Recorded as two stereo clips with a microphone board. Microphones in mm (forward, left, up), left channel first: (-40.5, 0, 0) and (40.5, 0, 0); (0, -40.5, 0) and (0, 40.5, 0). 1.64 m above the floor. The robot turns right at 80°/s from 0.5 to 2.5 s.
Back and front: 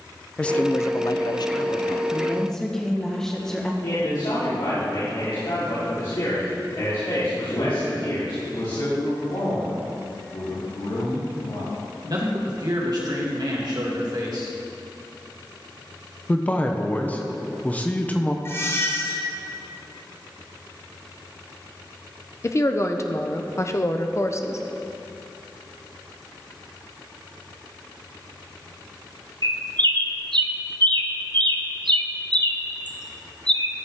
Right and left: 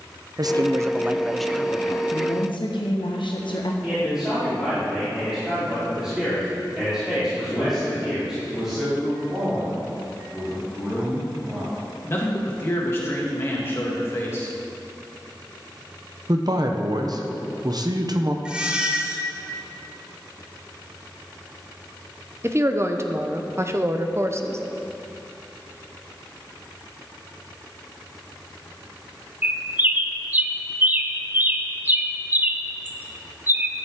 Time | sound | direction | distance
0.4 | a man speaking | 110° left | 0.5 m
2.1 | a woman speaking | 125° right | 1.4 m
3.8 | a man speaking | 170° left | 3.5 m
7.5 | a man speaking | 175° left | 3.5 m
12.0 | a man speaking | 30° right | 2 m
16.3 | a man speaking | 110° left | 0.7 m
18.4 | a squeak | 160° left | 0.9 m
22.4 | a woman speaking | 135° left | 0.6 m
29.4 | a bird | 25° left | 0.6 m